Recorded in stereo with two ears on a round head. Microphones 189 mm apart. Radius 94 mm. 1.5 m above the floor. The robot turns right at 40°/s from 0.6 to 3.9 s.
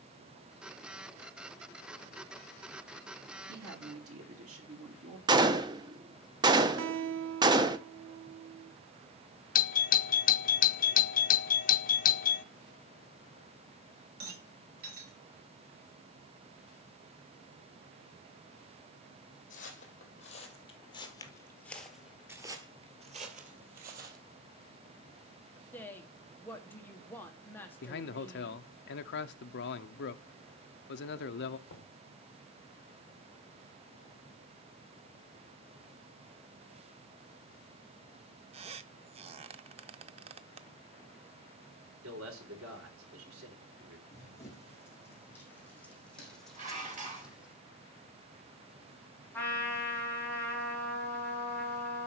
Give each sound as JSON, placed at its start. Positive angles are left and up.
{"t": 3.5, "sound": "a woman speaking", "side_deg": -90, "distance_m": 2.5}
{"t": 5.3, "sound": "a gunshot", "side_deg": -20, "distance_m": 0.8}
{"t": 6.8, "sound": "a guitar", "side_deg": -65, "distance_m": 0.7}
{"t": 9.6, "sound": "a doorbell", "side_deg": 40, "distance_m": 0.7}
{"t": 14.2, "sound": "a rattle", "side_deg": -45, "distance_m": 5.0}
{"t": 19.5, "sound": "footsteps", "side_deg": 40, "distance_m": 3.0}
{"t": 25.7, "sound": "a woman speaking", "side_deg": 10, "distance_m": 1.1}
{"t": 27.8, "sound": "a man speaking", "side_deg": 55, "distance_m": 0.5}
{"t": 31.7, "sound": "knocking", "side_deg": 55, "distance_m": 1.4}
{"t": 38.5, "sound": "a squeak", "side_deg": -30, "distance_m": 0.5}
{"t": 42.0, "sound": "a man speaking", "side_deg": -70, "distance_m": 4.5}
{"t": 44.1, "sound": "running footsteps", "side_deg": 15, "distance_m": 5.5}
{"t": 46.5, "sound": "dishes clattering", "side_deg": -35, "distance_m": 4.5}
{"t": 49.3, "sound": "a trumpet", "side_deg": 10, "distance_m": 3.5}